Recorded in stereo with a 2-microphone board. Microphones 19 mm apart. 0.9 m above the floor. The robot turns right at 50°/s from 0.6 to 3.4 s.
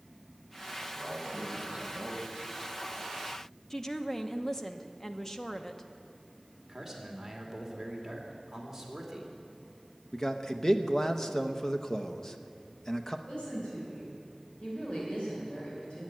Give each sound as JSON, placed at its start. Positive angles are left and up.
{"t": 0.9, "sound": "a man speaking", "azimuth_deg": -160, "distance_m": 5.0}
{"t": 3.7, "sound": "a woman speaking", "side_deg": 20, "distance_m": 0.9}
{"t": 6.7, "sound": "a man speaking", "side_deg": -15, "distance_m": 2.5}
{"t": 10.1, "sound": "a man speaking", "side_deg": 30, "distance_m": 0.9}
{"t": 13.3, "sound": "a woman speaking", "side_deg": 70, "distance_m": 6.0}
{"t": 14.6, "sound": "a woman speaking", "side_deg": 80, "distance_m": 3.5}